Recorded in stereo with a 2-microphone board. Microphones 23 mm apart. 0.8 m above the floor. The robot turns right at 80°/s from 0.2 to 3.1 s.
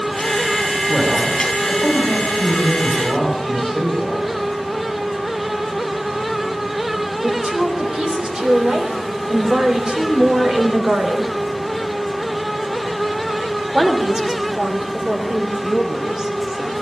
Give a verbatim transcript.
With two of the pieces to your right, and there's already two more in the garden. One of these was performed before Queen Field Rose.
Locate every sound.
0.9 s a man speaking: 10° left, 4 m; by 4.5 s 170° right, 4 m
7.2 s a woman speaking: 55° right (ahead or behind), 3.5 m
13.7 s a woman speaking: 30° right (ahead or behind), 2.5 m
15.6 s a woman speaking: 30° right (ahead or behind), 1.2 m